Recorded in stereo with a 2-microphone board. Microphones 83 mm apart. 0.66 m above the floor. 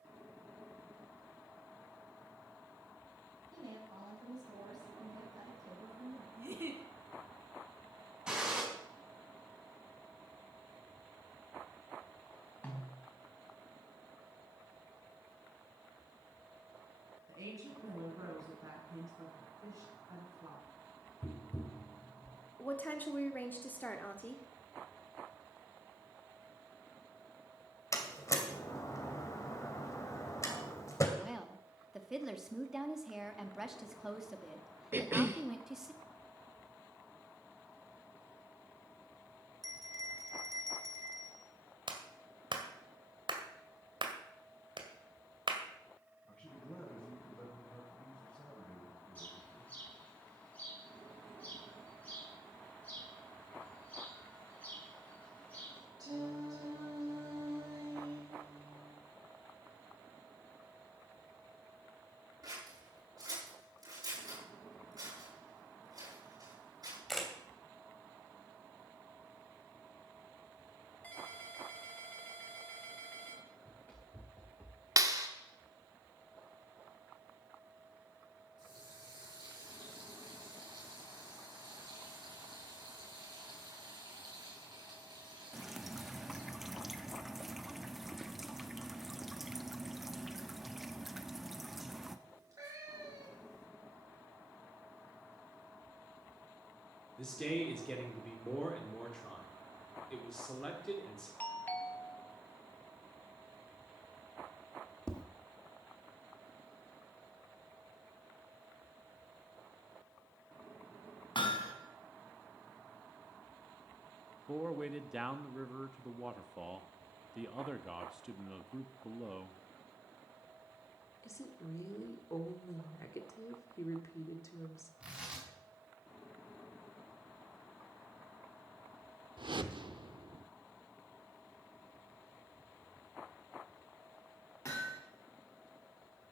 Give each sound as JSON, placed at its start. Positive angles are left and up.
{"t": 3.5, "sound": "a woman speaking", "side_deg": -55, "distance_m": 6.0}
{"t": 6.4, "sound": "a giggle", "side_deg": -30, "distance_m": 1.9}
{"t": 8.3, "sound": "a gunshot", "side_deg": -10, "distance_m": 5.0}
{"t": 12.6, "sound": "a snare drum", "side_deg": 20, "distance_m": 4.5}
{"t": 17.3, "sound": "a woman speaking", "side_deg": -45, "distance_m": 6.0}
{"t": 21.2, "sound": "tapping", "side_deg": 15, "distance_m": 1.7}
{"t": 22.6, "sound": "a woman speaking", "side_deg": 20, "distance_m": 1.8}
{"t": 27.9, "sound": "a door slam", "side_deg": 40, "distance_m": 2.5}
{"t": 31.2, "sound": "a woman speaking", "side_deg": -5, "distance_m": 1.4}
{"t": 34.9, "sound": "a cough", "side_deg": -30, "distance_m": 0.6}
{"t": 39.6, "sound": "a bell", "side_deg": -45, "distance_m": 1.3}
{"t": 41.9, "sound": "a clap", "side_deg": -80, "distance_m": 2.0}
{"t": 46.3, "sound": "a man speaking", "side_deg": 20, "distance_m": 3.5}
{"t": 49.1, "sound": "a bird", "side_deg": 20, "distance_m": 4.5}
{"t": 56.0, "sound": "singing", "side_deg": -50, "distance_m": 7.5}
{"t": 62.4, "sound": "scissors", "side_deg": -50, "distance_m": 7.5}
{"t": 67.1, "sound": "a camera shutter", "side_deg": 0, "distance_m": 3.0}
{"t": 71.0, "sound": "a ringtone", "side_deg": 20, "distance_m": 2.5}
{"t": 73.7, "sound": "running footsteps", "side_deg": 20, "distance_m": 3.0}
{"t": 75.0, "sound": "a clap", "side_deg": -45, "distance_m": 1.3}
{"t": 78.6, "sound": "a running tap", "side_deg": -65, "distance_m": 5.5}
{"t": 85.5, "sound": "dripping", "side_deg": -5, "distance_m": 0.8}
{"t": 92.3, "sound": "a cat meowing", "side_deg": -45, "distance_m": 6.5}
{"t": 97.2, "sound": "a man speaking", "side_deg": 10, "distance_m": 2.0}
{"t": 101.4, "sound": "a doorbell", "side_deg": 20, "distance_m": 1.4}
{"t": 105.1, "sound": "tapping", "side_deg": 10, "distance_m": 1.2}
{"t": 111.3, "sound": "hammering", "side_deg": 90, "distance_m": 2.5}
{"t": 114.5, "sound": "a man speaking", "side_deg": -10, "distance_m": 0.7}
{"t": 121.2, "sound": "a woman speaking", "side_deg": 40, "distance_m": 1.5}
{"t": 125.0, "sound": "tearing paper", "side_deg": -15, "distance_m": 5.0}
{"t": 129.4, "sound": "a whoosh", "side_deg": -80, "distance_m": 0.8}
{"t": 134.7, "sound": "hammering", "side_deg": 35, "distance_m": 3.5}